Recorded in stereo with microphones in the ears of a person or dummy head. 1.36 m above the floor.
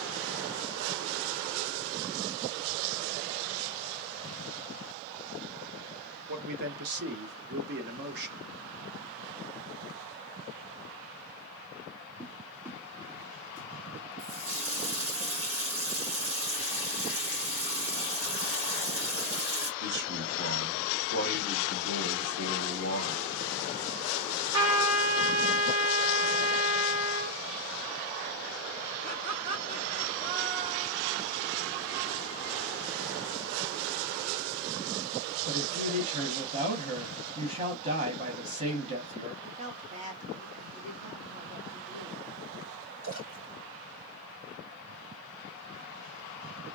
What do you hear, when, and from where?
6.3 s a man speaking: 50° right (ahead or behind), 1.0 m
12.2 s a cupboard door: 5° right (ahead or behind), 0.7 m
14.2 s a running tap: 70° right (ahead or behind), 1.8 m
19.8 s a man speaking: 80° right, 2.5 m
24.5 s a trumpet: 70° right (ahead or behind), 1.2 m
29.0 s laughter: 25° right (ahead or behind), 0.5 m
35.5 s a woman speaking: 35° right (ahead or behind), 1.1 m
39.4 s a woman speaking: 40° right (ahead or behind), 1.0 m
43.0 s a splash: 75° right (ahead or behind), 2 m